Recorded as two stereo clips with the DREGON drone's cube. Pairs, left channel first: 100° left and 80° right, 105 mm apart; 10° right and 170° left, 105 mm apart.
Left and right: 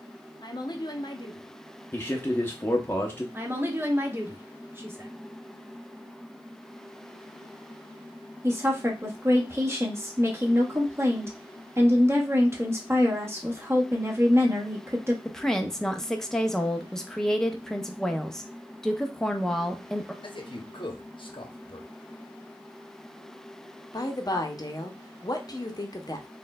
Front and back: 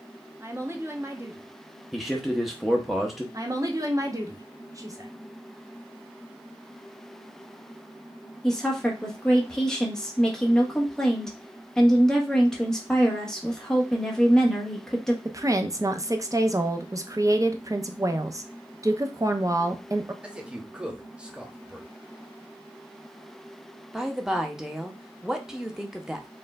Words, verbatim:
I am only doing my duty. He shifted his forepaws to... I am only doing my duty, she said. He suffered with great patience, making no complaint, and endeavoring to inspire us with hope in every manner he could do. The prince, not six days old, was created Prince of Wales, Duke of Cornwall, and... As if you could, scoffed Bert. By the by, Dale, what do you think of that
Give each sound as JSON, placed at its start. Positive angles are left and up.
{"t": 0.4, "sound": "a woman speaking", "azimuth_deg": 110, "distance_m": 0.7}
{"t": 1.9, "sound": "a man speaking", "azimuth_deg": 80, "distance_m": 0.6}
{"t": 3.3, "sound": "a woman speaking", "azimuth_deg": -140, "distance_m": 0.9}
{"t": 8.4, "sound": "a woman speaking", "azimuth_deg": -85, "distance_m": 1.1}
{"t": 15.2, "sound": "a woman speaking", "azimuth_deg": 180, "distance_m": 0.5}
{"t": 20.2, "sound": "a man speaking", "azimuth_deg": 90, "distance_m": 0.9}
{"t": 23.9, "sound": "a woman speaking", "azimuth_deg": 85, "distance_m": 0.7}